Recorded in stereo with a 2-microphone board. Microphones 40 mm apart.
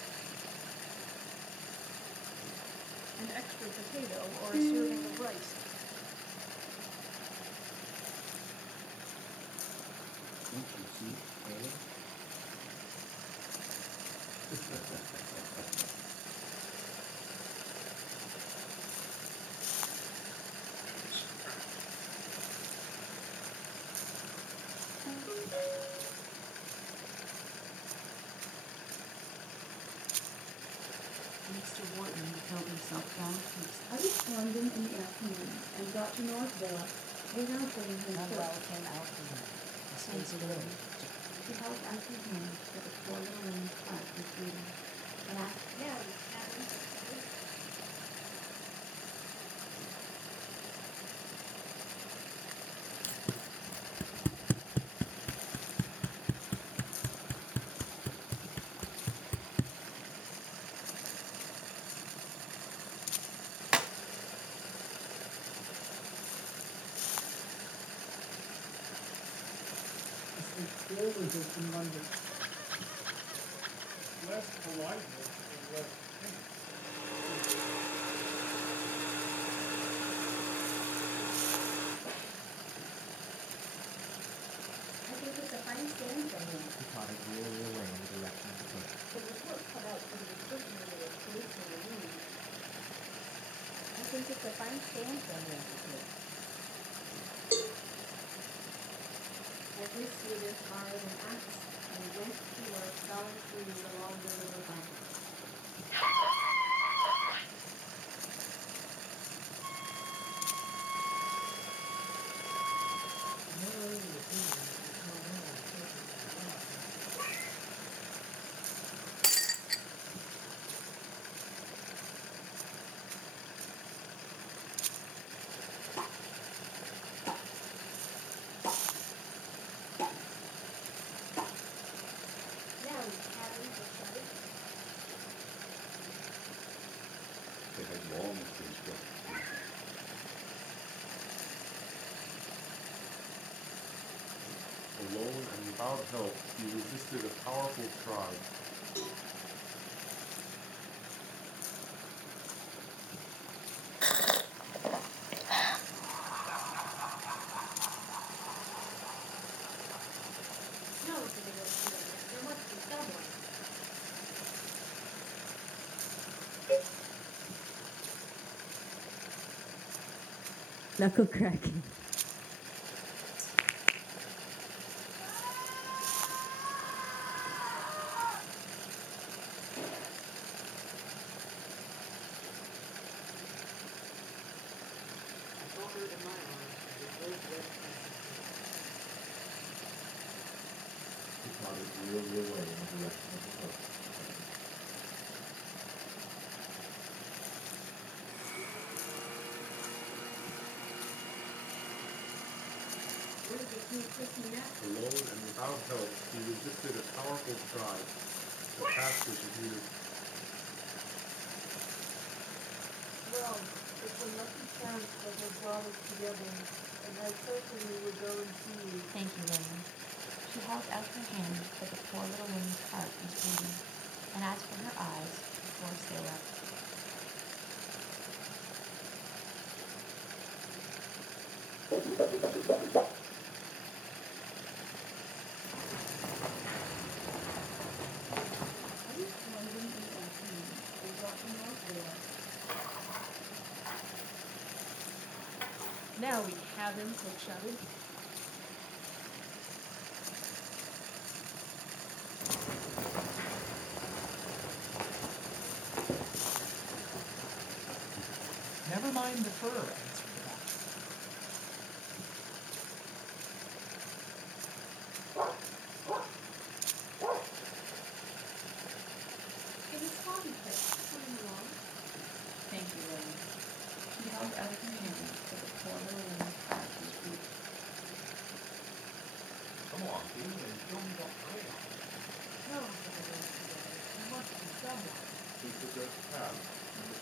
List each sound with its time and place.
3.2 s a woman speaking: 35° right (ahead or behind), 1.2 m; by 5.5 s centre (ahead or behind), 1.4 m
4.5 s a piano: 75° left (ahead or behind), 8 m
10.5 s a man speaking: 65° left (ahead or behind), 4 m
14.4 s laughter: 70° left (ahead or behind), 3.5 m
20.9 s a man speaking: 65° left (ahead or behind), 4 m
25.1 s a ringtone: 65° left (ahead or behind), 5 m
31.5 s a woman speaking: 10° left (ahead or behind), 2.5 m
33.9 s a woman speaking: 50° left (ahead or behind), 4.5 m
38.1 s a man speaking: 5° left (ahead or behind), 1.1 m
40.1 s a woman speaking: 70° left (ahead or behind), 8 m
45.8 s a woman speaking: 45° left (ahead or behind), 4 m
53.0 s tape being pulled: 55° left (ahead or behind), 0.6 m
63.7 s a clap: 25° right (ahead or behind), 0.9 m
70.4 s a woman speaking: 80° left, 8 m
72.1 s a squeak: 45° right (ahead or behind), 0.8 m
74.2 s a man speaking: 50° right (ahead or behind), 3 m
76.6 s a hair dryer: 60° left (ahead or behind), 8 m
82.0 s a snare drum: 60° left (ahead or behind), 7.5 m
85.1 s a woman speaking: 25° left (ahead or behind), 4 m
86.8 s a man speaking: 35° left (ahead or behind), 1.2 m
89.1 s a woman speaking: 80° left, 9.5 m
94.0 s a woman speaking: 30° right (ahead or behind), 1.4 m
97.5 s a cowbell: 60° right (ahead or behind), 2.5 m
99.8 s a woman speaking: 55° left (ahead or behind), 2.5 m
105.9 s a scream: 80° left, 8.5 m
109.6 s a flute: 25° right (ahead or behind), 2.5 m
113.5 s a man speaking: 70° left (ahead or behind), 4 m
117.1 s a cat meowing: 85° left, 7 m
119.2 s breaking glass: 10° left (ahead or behind), 0.9 m
126.0 s a pop: 75° left (ahead or behind), 3.5 m
132.8 s a woman speaking: 75° left (ahead or behind), 5.5 m
137.8 s a man speaking: 50° left (ahead or behind), 3.5 m
139.2 s a cat meowing: 25° right (ahead or behind), 2.5 m
145.0 s a man speaking: 5° right (ahead or behind), 1.3 m
148.9 s a cowbell: 80° left, 8.5 m
154.0 s a gasp: 25° left (ahead or behind), 0.8 m
155.9 s laughter: 20° left (ahead or behind), 2.5 m
161.0 s a woman speaking: 40° left (ahead or behind), 4.5 m
166.7 s a cowbell: 75° left (ahead or behind), 5.5 m
171.0 s a crack: 70° left (ahead or behind), 0.6 m
173.4 s hammering: 85° left, 6 m
175.2 s a shout: 65° left (ahead or behind), 4.5 m
179.8 s a gunshot: 60° left (ahead or behind), 3.5 m
185.6 s a man speaking: 25° right (ahead or behind), 3.5 m
191.4 s a man speaking: 65° left (ahead or behind), 7 m
198.2 s a blender: 65° left (ahead or behind), 5.5 m
203.4 s a man speaking: 65° left (ahead or behind), 5 m
204.8 s a man speaking: 40° left (ahead or behind), 2.5 m
208.8 s a cat meowing: 80° right, 1.4 m
213.2 s a woman speaking: 60° left (ahead or behind), 8 m
219.1 s a woman speaking: 10° right (ahead or behind), 1.7 m
231.9 s a whoosh: 60° left (ahead or behind), 1.5 m
235.6 s footsteps: 55° left (ahead or behind), 3.5 m; by 238.9 s 40° left (ahead or behind), 3.5 m
239.1 s a woman speaking: 70° left (ahead or behind), 6.5 m
242.6 s a rattle: 50° left (ahead or behind), 1.2 m
246.2 s a woman speaking: 10° left (ahead or behind), 1.2 m
252.4 s footsteps: 55° left (ahead or behind), 1.1 m; by 258.7 s 80° left, 5.5 m
258.9 s a woman speaking: 20° left (ahead or behind), 1.2 m
265.4 s a dog barking: 50° right (ahead or behind), 2.5 m
269.9 s a woman speaking: 70° left (ahead or behind), 4 m
272.7 s a woman speaking: 20° right (ahead or behind), 3.5 m
276.4 s a crack: 10° left (ahead or behind), 1.1 m
279.9 s a man speaking: 75° left (ahead or behind), 6.5 m
282.7 s a woman speaking: 80° left, 7 m
285.6 s a man speaking: 75° left (ahead or behind), 4.5 m